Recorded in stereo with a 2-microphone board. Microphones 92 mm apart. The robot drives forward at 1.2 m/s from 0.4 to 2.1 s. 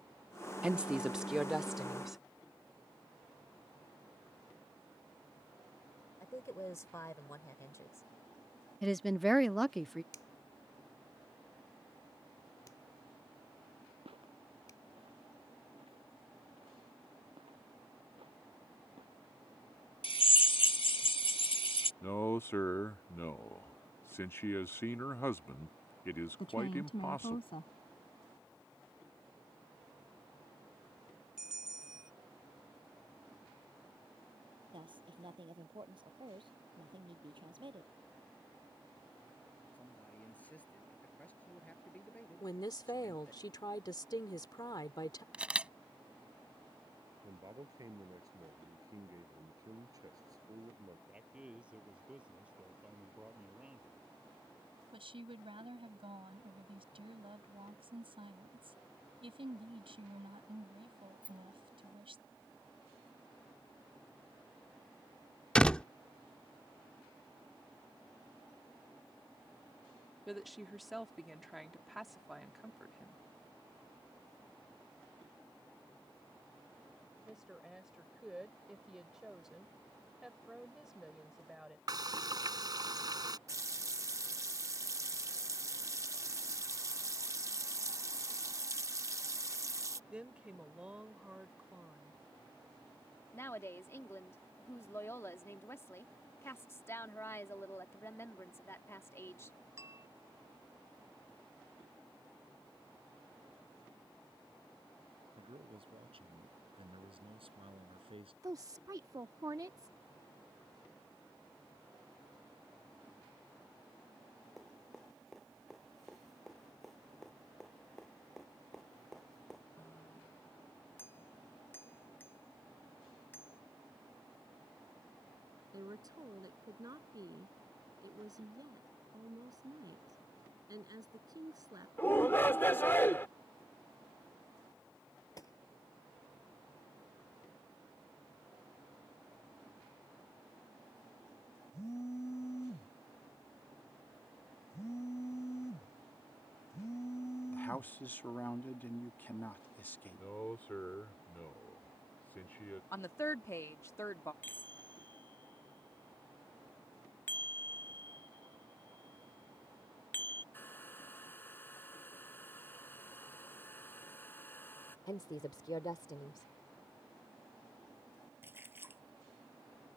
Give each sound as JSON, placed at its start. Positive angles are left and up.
{"t": 0.6, "sound": "a woman speaking", "side_deg": -10}
{"t": 6.2, "sound": "a woman speaking", "side_deg": 30}
{"t": 8.8, "sound": "a woman speaking", "side_deg": 5}
{"t": 10.1, "sound": "a finger snap", "side_deg": 40}
{"t": 14.1, "sound": "footsteps", "side_deg": -85}
{"t": 20.0, "sound": "a drill", "side_deg": 85}
{"t": 22.0, "sound": "a man speaking", "side_deg": 25}
{"t": 26.4, "sound": "a woman speaking", "side_deg": 75}
{"t": 31.4, "sound": "a bell", "side_deg": -5}
{"t": 34.7, "sound": "a woman speaking", "side_deg": -60}
{"t": 39.7, "sound": "a man speaking", "side_deg": 15}
{"t": 42.4, "sound": "a woman speaking", "side_deg": 50}
{"t": 45.3, "sound": "a camera shutter", "side_deg": -15}
{"t": 47.2, "sound": "a man speaking", "side_deg": -40}
{"t": 51.1, "sound": "a man speaking", "side_deg": -15}
{"t": 54.9, "sound": "a woman speaking", "side_deg": -75}
{"t": 61.2, "sound": "a rattle", "side_deg": -15}
{"t": 65.5, "sound": "a door slam", "side_deg": 10}
{"t": 70.3, "sound": "a woman speaking", "side_deg": 0}
{"t": 77.2, "sound": "a woman speaking", "side_deg": -5}
{"t": 81.9, "sound": "frying", "side_deg": -45}
{"t": 83.5, "sound": "a running tap", "side_deg": -35}
{"t": 90.1, "sound": "a woman speaking", "side_deg": -10}
{"t": 93.3, "sound": "a woman speaking", "side_deg": 30}
{"t": 99.8, "sound": "a bell", "side_deg": -35}
{"t": 105.4, "sound": "a man speaking", "side_deg": -85}
{"t": 108.4, "sound": "a woman speaking", "side_deg": -40}
{"t": 114.6, "sound": "dripping", "side_deg": 0}
{"t": 119.8, "sound": "a bicycle bell", "side_deg": 25}
{"t": 125.7, "sound": "a woman speaking", "side_deg": -45}
{"t": 132.0, "sound": "a shout", "side_deg": 25}
{"t": 135.4, "sound": "a gunshot", "side_deg": 40}
{"t": 141.7, "sound": "a phone buzzing", "side_deg": 30}
{"t": 147.5, "sound": "a man speaking", "side_deg": 20}
{"t": 150.2, "sound": "a man speaking", "side_deg": 20}
{"t": 152.9, "sound": "a woman speaking", "side_deg": 30}
{"t": 154.4, "sound": "a chime", "side_deg": 20}
{"t": 160.5, "sound": "a hair dryer", "side_deg": 20}
{"t": 165.1, "sound": "a woman speaking", "side_deg": 50}
{"t": 168.4, "sound": "a splash", "side_deg": -25}